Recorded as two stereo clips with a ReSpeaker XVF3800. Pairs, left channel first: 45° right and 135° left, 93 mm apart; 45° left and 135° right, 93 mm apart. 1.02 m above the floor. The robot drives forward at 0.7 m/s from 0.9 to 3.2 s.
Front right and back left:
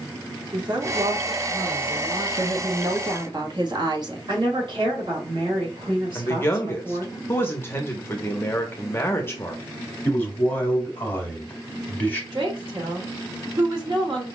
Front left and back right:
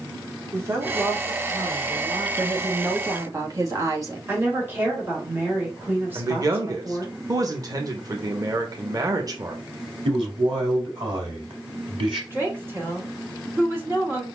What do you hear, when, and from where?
0.5 s a woman speaking: 170° left, 2.5 m; by 2.3 s 175° left, 3 m
2.4 s a woman speaking: 165° left, 0.9 m; by 4.2 s 170° left, 1.4 m
4.3 s a woman speaking: 160° left, 2.5 m
6.2 s a man speaking: 100° right, 1.0 m
10.1 s a man speaking: 110° right, 2 m
12.3 s a woman speaking: 160° left, 2.5 m